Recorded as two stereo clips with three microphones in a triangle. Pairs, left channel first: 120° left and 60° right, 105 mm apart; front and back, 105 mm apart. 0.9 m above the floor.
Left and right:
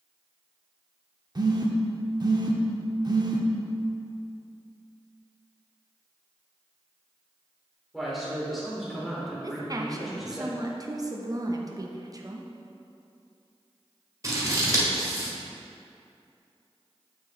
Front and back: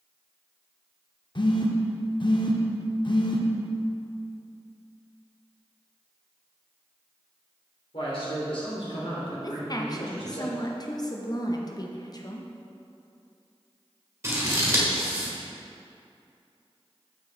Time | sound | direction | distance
1.4 | a phone buzzing | 25° right | 0.6 m
7.9 | a man speaking | 30° left | 2.5 m
9.4 | a woman speaking | 25° right | 0.7 m
14.2 | scissors | 115° right | 1.5 m